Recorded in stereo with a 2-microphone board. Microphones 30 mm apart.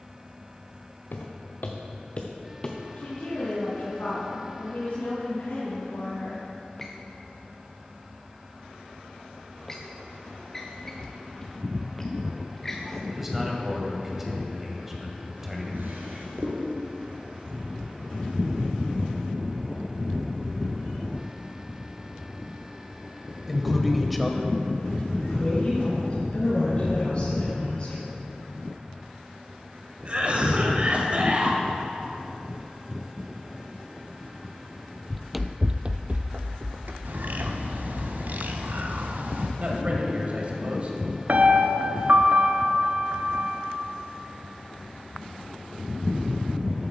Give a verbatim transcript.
He dearly loved your father, but he was no companion for her. It is not important, continued the Englishman, turning to me. Including each other? The way he called and arrived at the house he found, sir. Not a friend of yours, I suppose?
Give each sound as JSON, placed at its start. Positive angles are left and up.
{"t": 1.1, "sound": "footsteps", "side_deg": 80, "distance_m": 1.8}
{"t": 2.9, "sound": "a woman speaking", "side_deg": 70, "distance_m": 3.5}
{"t": 6.8, "sound": "a squeak", "side_deg": 10, "distance_m": 1.5}
{"t": 13.1, "sound": "a man speaking", "side_deg": -10, "distance_m": 2.0}
{"t": 15.7, "sound": "a drawer", "side_deg": -85, "distance_m": 2.5}
{"t": 17.5, "sound": "a cupboard door", "side_deg": -70, "distance_m": 4.0}
{"t": 23.5, "sound": "a man speaking", "side_deg": 0, "distance_m": 1.3}
{"t": 25.3, "sound": "a woman speaking", "side_deg": 35, "distance_m": 4.5}
{"t": 30.1, "sound": "a cough", "side_deg": -40, "distance_m": 1.8}
{"t": 35.1, "sound": "running footsteps", "side_deg": 10, "distance_m": 0.5}
{"t": 37.0, "sound": "a bird", "side_deg": -70, "distance_m": 0.8}
{"t": 39.6, "sound": "a man speaking", "side_deg": -45, "distance_m": 1.9}
{"t": 41.3, "sound": "a piano", "side_deg": -55, "distance_m": 0.7}